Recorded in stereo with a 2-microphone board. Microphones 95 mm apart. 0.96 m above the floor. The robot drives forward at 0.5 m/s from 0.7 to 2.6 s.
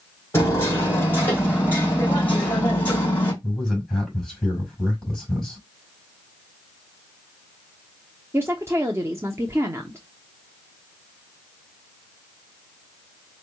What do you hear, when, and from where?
0.3 s hammering: 25° left (ahead or behind), 2 m; by 3.3 s 20° left (ahead or behind), 3 m
3.4 s a man speaking: 5° left (ahead or behind), 3.5 m
8.3 s a woman speaking: 30° right (ahead or behind), 0.6 m